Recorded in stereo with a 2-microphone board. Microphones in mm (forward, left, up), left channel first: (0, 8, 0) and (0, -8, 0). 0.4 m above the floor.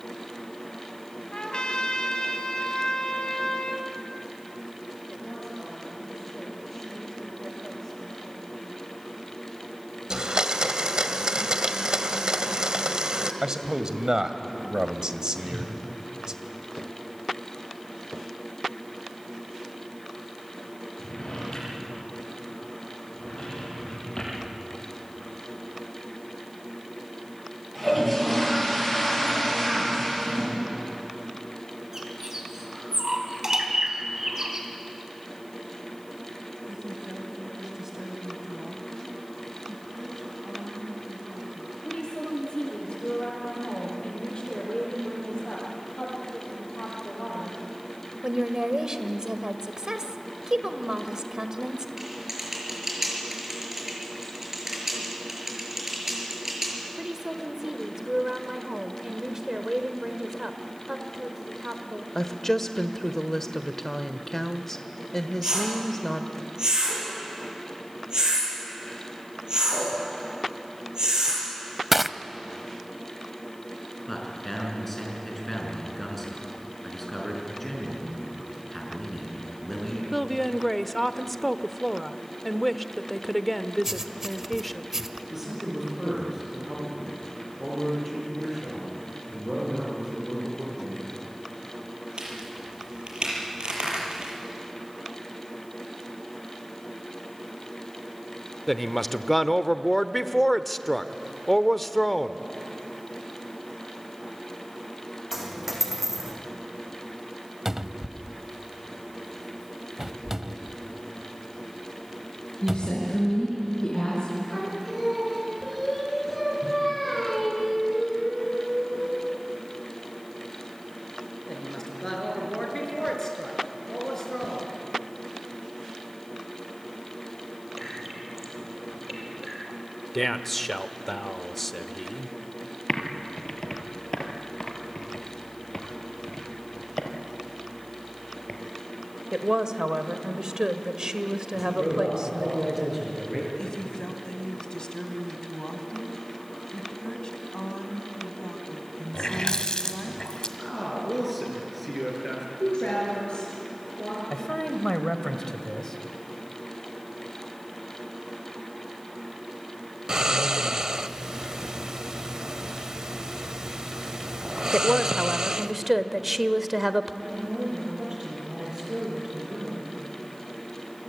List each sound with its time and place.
1.3 s a trumpet: 70° left (ahead or behind), 3 m
5.1 s a woman speaking: 20° left (ahead or behind), 8.5 m
10.1 s a blender: 55° right (ahead or behind), 1.5 m
13.4 s a man speaking: 45° right (ahead or behind), 1.8 m
15.4 s a whoosh: 20° left (ahead or behind), 4.5 m
21.0 s a drawer: 55° left (ahead or behind), 9 m
27.8 s a toilet flushing: 5° left (ahead or behind), 10 m
31.9 s a bird: 35° right (ahead or behind), 3 m
36.7 s a woman speaking: 25° right (ahead or behind), 3 m
41.9 s a woman speaking: 85° left, 9.5 m
48.2 s a woman speaking: 45° right (ahead or behind), 1.6 m
52.0 s typing on a keyboard: 20° right (ahead or behind), 6.5 m
57.0 s a woman speaking: 35° right (ahead or behind), 1.3 m
62.1 s a woman speaking: 25° left (ahead or behind), 1.1 m
65.4 s a whoosh: 55° right (ahead or behind), 9 m
71.9 s crushing: 10° right (ahead or behind), 0.7 m
74.1 s a man speaking: 10° left (ahead or behind), 5.5 m
80.1 s a woman speaking: 10° left (ahead or behind), 0.8 m
83.8 s writing: 25° right (ahead or behind), 1.2 m
85.3 s a man speaking: 20° right (ahead or behind), 9 m
92.2 s a crack: 80° right, 6.5 m
98.7 s a woman speaking: 10° left (ahead or behind), 0.8 m
105.3 s a dropped coin: 20° right (ahead or behind), 4 m
107.7 s a cupboard door: 25° right (ahead or behind), 0.7 m
112.6 s a woman speaking: 70° left (ahead or behind), 5 m
114.5 s singing: 5° left (ahead or behind), 5.5 m
121.5 s a woman speaking: 25° left (ahead or behind), 5.5 m
127.8 s dripping: 20° right (ahead or behind), 3.5 m
130.1 s a man speaking: 15° left (ahead or behind), 1.0 m
132.9 s typing on a keyboard: 35° left (ahead or behind), 2 m
139.3 s a woman speaking: 50° right (ahead or behind), 1.5 m
141.5 s a man speaking: 10° right (ahead or behind), 8 m
143.6 s a woman speaking: 50° left (ahead or behind), 3 m
149.1 s a running tap: 55° left (ahead or behind), 1.6 m
150.6 s a man speaking: 5° right (ahead or behind), 6.5 m
152.6 s a woman speaking: 80° left, 6 m
154.3 s a man speaking: 35° left (ahead or behind), 1.5 m
160.1 s snoring: 45° right (ahead or behind), 0.7 m
164.7 s a woman speaking: 10° right (ahead or behind), 1.0 m
167.2 s a woman speaking: 40° right (ahead or behind), 9.5 m